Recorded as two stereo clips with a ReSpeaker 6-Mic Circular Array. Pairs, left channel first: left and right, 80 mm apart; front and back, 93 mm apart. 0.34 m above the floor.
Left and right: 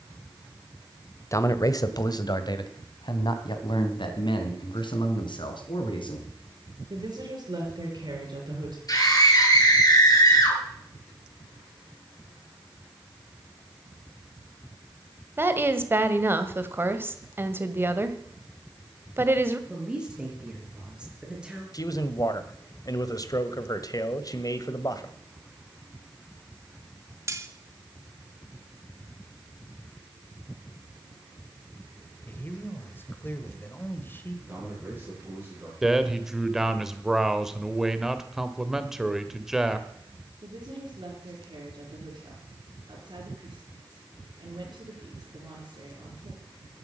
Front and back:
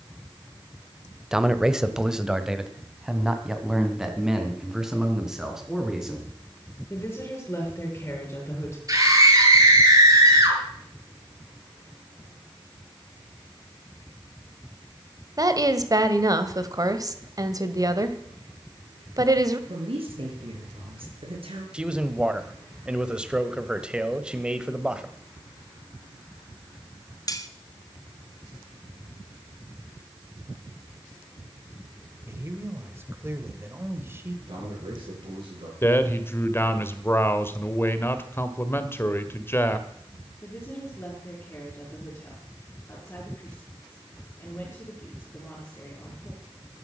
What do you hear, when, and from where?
1.3 s a man speaking: 100° left, 1.1 m; by 6.3 s 95° left, 4 m
6.9 s a woman speaking: 65° right, 6 m
8.9 s a scream: 130° left, 6.5 m
15.4 s a woman speaking: 145° right, 1.5 m
19.7 s a woman speaking: 170° right, 5 m
21.7 s a man speaking: 100° left, 1.4 m
27.3 s cutlery clinking: 45° right, 1.4 m
32.3 s a man speaking: 135° left, 1.7 m
34.5 s a man speaking: 155° right, 8 m
35.8 s a man speaking: 15° right, 1.3 m
40.4 s a woman speaking: 60° right, 5.5 m